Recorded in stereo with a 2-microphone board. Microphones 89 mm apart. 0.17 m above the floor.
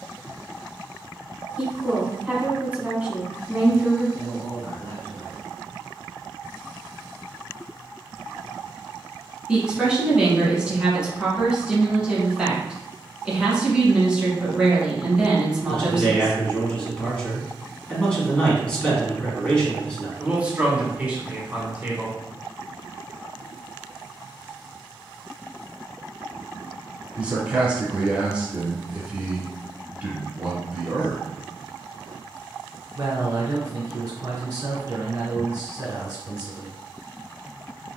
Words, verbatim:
있고 하루를 잠시 맹글 The expression of anger is to have its proper stimulative effect. It has to be administered but rarely, and then in small doses. The day after George's departure, and much of the night was spent in the preparation of his letter. Wolf strummed impatiently upon the table. He sarcastically asked him if he didn't want the herb. Well, I don't think he was quite himself during that old set-house, principally.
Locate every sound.
1.6 s a woman speaking: 20° right (ahead or behind), 1.3 m
4.1 s a man speaking: 35° left (ahead or behind), 1.2 m
9.5 s a woman speaking: 10° right (ahead or behind), 1.4 m
15.7 s a man speaking: 15° left (ahead or behind), 1.5 m
20.2 s a man speaking: 15° right (ahead or behind), 1.4 m
27.2 s a man speaking: 20° right (ahead or behind), 1.1 m
33.0 s a man speaking: 35° right (ahead or behind), 1.2 m